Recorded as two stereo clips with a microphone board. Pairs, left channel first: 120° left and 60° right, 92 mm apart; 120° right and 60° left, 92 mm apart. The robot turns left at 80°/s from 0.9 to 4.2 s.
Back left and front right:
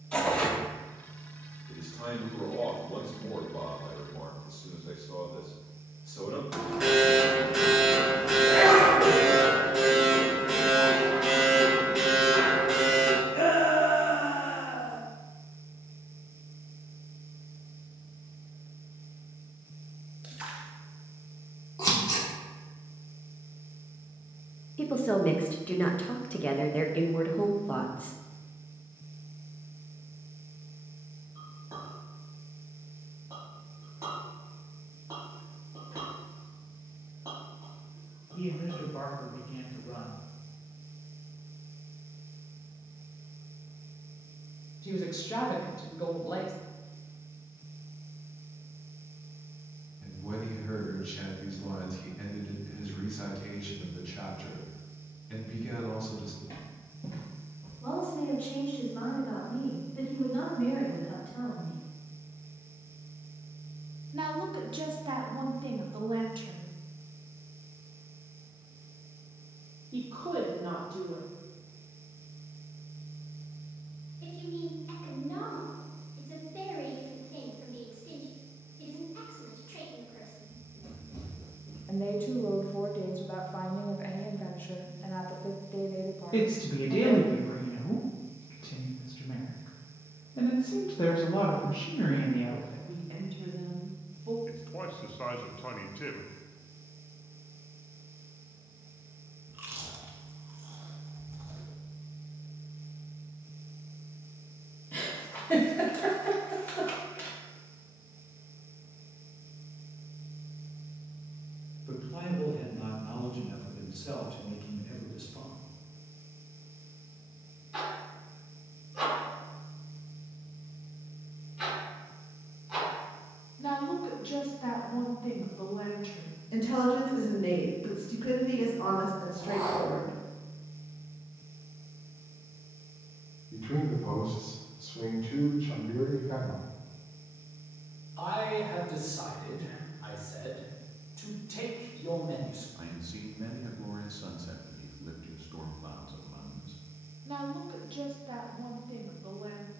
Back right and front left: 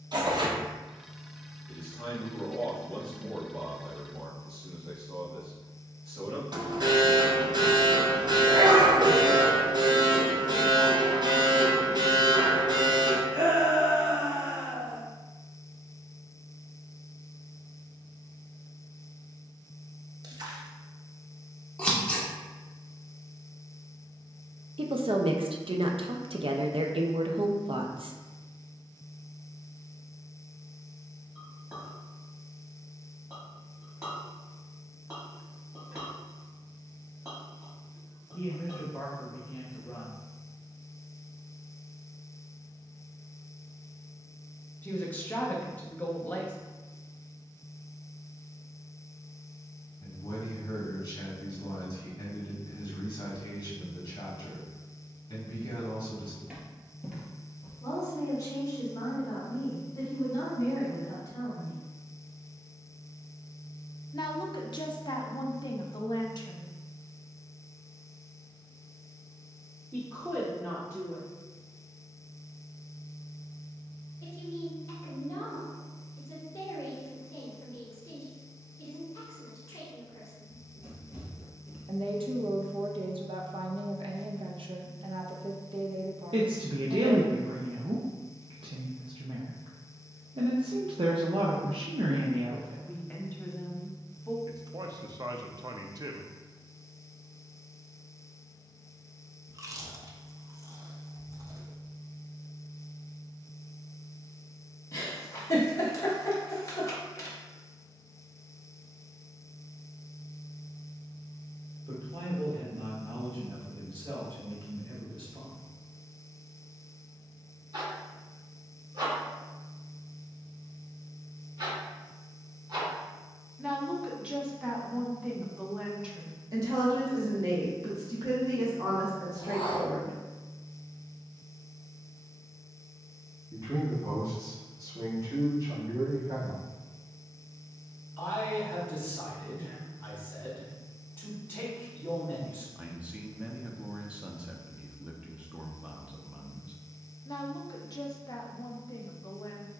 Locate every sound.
0.1 s tearing paper: 45° left, 0.7 m
1.7 s a man speaking: 85° right, 1.8 m; by 6.4 s 75° left, 1.8 m
6.5 s an alarm: 25° left, 0.6 m
13.3 s a shout: 110° left, 0.9 m
20.2 s a splash: 15° left, 0.7 m
21.8 s scissors: 165° left, 1.1 m
24.8 s a woman speaking: 45° left, 0.6 m
31.4 s a clink: 5° right, 2 m
38.3 s a man speaking: 170° left, 0.7 m
44.8 s a woman speaking: 170° left, 1.0 m
50.0 s a man speaking: 160° right, 2 m
56.4 s footsteps: 125° left, 1.7 m; by 57.7 s 150° left, 2.0 m
57.8 s a woman speaking: 170° right, 1.5 m
64.1 s a woman speaking: 85° right, 0.7 m
69.9 s a woman speaking: 15° right, 0.9 m
74.2 s a woman speaking: 175° right, 1.7 m
80.5 s running footsteps: 100° left, 1.6 m; by 81.8 s 140° left, 1.9 m
81.9 s a woman speaking: 50° left, 0.8 m
86.3 s a woman speaking: 80° left, 0.6 m
92.8 s a woman speaking: 45° right, 0.8 m
94.5 s a man speaking: 55° left, 0.5 m
99.5 s chewing: 5° left, 0.6 m
104.9 s a giggle: 170° right, 1.2 m
111.9 s a man speaking: 35° left, 1.9 m
117.7 s a zipper: 25° left, 1.3 m
123.6 s a woman speaking: 140° left, 0.9 m
126.5 s a woman speaking: 105° left, 1.5 m
129.4 s a whoosh: 120° right, 1.0 m
133.5 s a man speaking: 110° left, 1.7 m
138.2 s a man speaking: 175° left, 1.4 m
142.8 s a man speaking: 15° right, 0.6 m
147.2 s a woman speaking: 80° right, 0.7 m